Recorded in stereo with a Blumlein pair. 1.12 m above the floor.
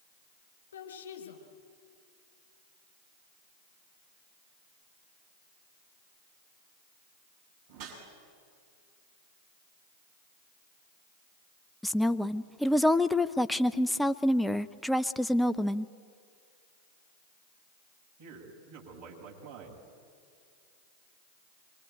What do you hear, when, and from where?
0.7 s a woman speaking: 60° left, 4.5 m
7.7 s a whoosh: 40° right, 6.5 m
11.8 s a woman speaking: 5° left, 0.5 m
18.2 s a man speaking: 40° right, 6.5 m